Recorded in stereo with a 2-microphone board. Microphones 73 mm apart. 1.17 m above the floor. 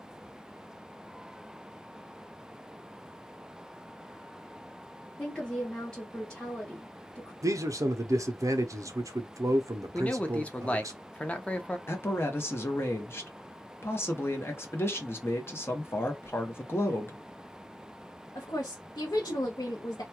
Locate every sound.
5.2 s a woman speaking: 10° left (ahead or behind), 0.8 m
7.4 s a man speaking: 45° right (ahead or behind), 0.5 m
9.9 s a man speaking: 20° left (ahead or behind), 0.5 m
11.9 s a man speaking: 35° left (ahead or behind), 0.7 m
18.4 s a woman speaking: 65° left (ahead or behind), 0.7 m